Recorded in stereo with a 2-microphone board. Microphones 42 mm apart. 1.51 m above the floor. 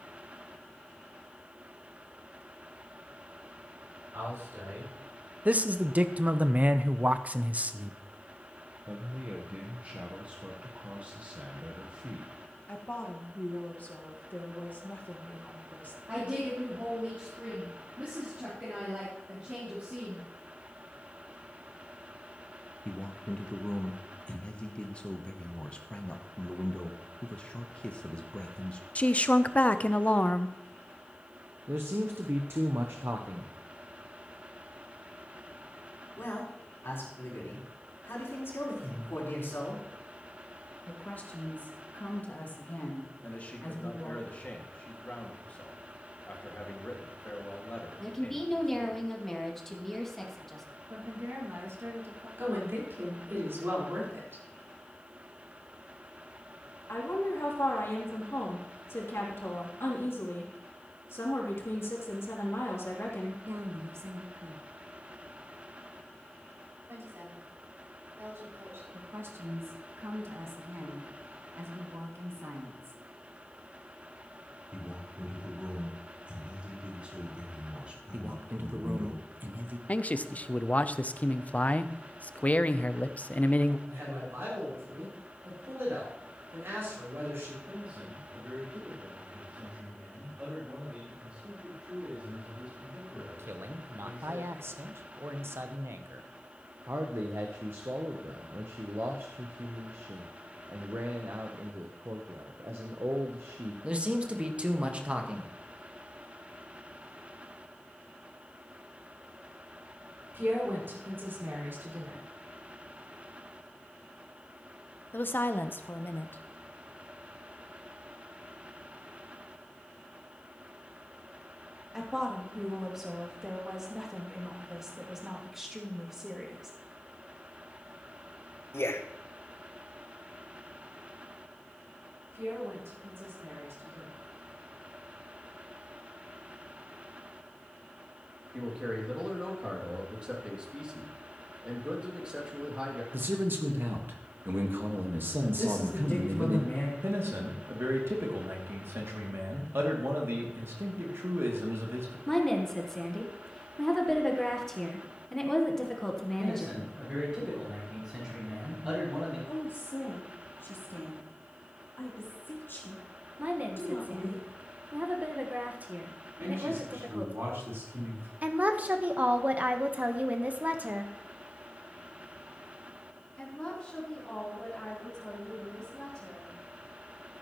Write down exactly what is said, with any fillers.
I'll stay. This is the dictum of the man who walks in his sleep. Suddenly a dim shadow swept across the sand at her feet. At bottom, we will observe, there was nothing behind us. I dig a new hole each spring. Missus Chuck and I like a change of scene. He walked into the room, and as he did so, Barrymore sprang up from the window with a short kiss of his breath and... She shrunk back in alarm. There seems to be too much talking. Well, asked Liggery, how do things go with him, poor dear soul? The questions come to us again. And as she could not bear the shame, she drowned herself after having written a farewell letter. There can be no narrowing of marriage to mere sex adjustment. But the Barrymore started to go and think him, it is well worth it. I wonder how far I am from home, said Capitola, uneasily. Somewhere between six and seven miles, I reckon. Barrymore is in the creek. Twenty-seven. Belgian Coast. The questions come to us again as we walk in silence. He walked into the room, and as he did so, he walked into the room, and as he... Anxiously, she would watch the skimming fly, squaring her lips and emitting... I had my Bible with me, and pulled it out, and asked her whether she could sing a very good uttered one of the instinctive truisms of his particular killing, not by accident or in sudden anger. Hardly had she swallowed them when she lost her human shape and ran out into the courtyard as an old sheep. There seems to be too much talking. Pierre went to Princess Mary's to dinner. There was silence for a minute. At bottom, we will observe, there was nothing in all this that was not extremely serious. Yeah. Pierre went to Princess Mary's to dinner. He will carry little or no cargo except a specie, and goods of exceptionally high decoration. The servants went out, and when Carl and his son saw them coming, the man Tennyson, a very typical nineteenth century man, uttered one of the instinctive truisms of his... My men, said Sandy. I have a bit of a graft here, and it wasn't difficult to manage Tennyson, it. A very typical nineteenth century man, uttered one of the... Oh, sir, she stammered. I beseech you. My men, said Sandy. I have a bit of a graft here. And it wasn't difficult. Watch this and love shall be all what I will tell you in this letter. And love shall be all what I will tell you in this letter.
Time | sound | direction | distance
4.1 | a man speaking | 65° right (ahead or behind) | 7 m
5.5 | a man speaking | 35° right (ahead or behind) | 0.7 m
8.9 | a man speaking | 35° right (ahead or behind) | 1.1 m
12.7 | a woman speaking | 45° left (ahead or behind) | 1.7 m
16.1 | a woman speaking | 45° right (ahead or behind) | 3.5 m
22.9 | a man speaking | 25° left (ahead or behind) | 0.9 m
28.9 | a woman speaking | 35° left (ahead or behind) | 0.6 m
31.7 | a man speaking | 70° right (ahead or behind) | 0.8 m
36.2 | a man speaking | 70° left (ahead or behind) | 4 m
40.9 | a woman speaking | 45° left (ahead or behind) | 2.5 m
43.2 | a man speaking | 35° left (ahead or behind) | 2 m
48.0 | a woman speaking | 5° left (ahead or behind) | 2.5 m
50.9 | a woman speaking | 85° right | 2.0 m
52.4 | a woman speaking | 65° right (ahead or behind) | 4.5 m
56.9 | a woman speaking | 90° left | 3 m
63.4 | a woman speaking | 80° right | 1.2 m
66.8 | a woman speaking | 85° right | 6 m
68.9 | a woman speaking | 80° right | 2 m
74.7 | a man speaking | 30° right (ahead or behind) | 4.5 m
78.1 | a man speaking | 50° right (ahead or behind) | 1.1 m
79.9 | a man speaking | 35° left (ahead or behind) | 0.6 m
83.9 | a man speaking | 80° right | 6 m
87.7 | a man speaking | 35° right (ahead or behind) | 4 m
93.4 | a man speaking | 80° right | 0.9 m
96.9 | a man speaking | 75° right (ahead or behind) | 0.9 m
103.8 | a man speaking | 30° right (ahead or behind) | 1.4 m
110.3 | a woman speaking | 60° right (ahead or behind) | 5 m
115.1 | a woman speaking | 55° left (ahead or behind) | 0.8 m
121.9 | a woman speaking | 10° right (ahead or behind) | 2.5 m
128.7 | a man speaking | 75° left (ahead or behind) | 0.9 m
132.3 | a woman speaking | 80° right | 6.5 m
138.5 | a man speaking | 25° right (ahead or behind) | 2.5 m
143.1 | a man speaking | 60° right (ahead or behind) | 1.5 m
145.6 | a man speaking | 45° left (ahead or behind) | 2.5 m
147.0 | a man speaking | 80° right | 2.5 m
152.3 | a woman speaking | 10° left (ahead or behind) | 1.2 m
156.4 | a man speaking | 35° right (ahead or behind) | 5.5 m
159.5 | a woman speaking | 60° left (ahead or behind) | 3.5 m
163.4 | a woman speaking | 40° right (ahead or behind) | 1.3 m
166.4 | a man speaking | 80° right | 4 m
168.4 | a woman speaking | 40° right (ahead or behind) | 1.1 m
173.4 | a woman speaking | 20° left (ahead or behind) | 3.5 m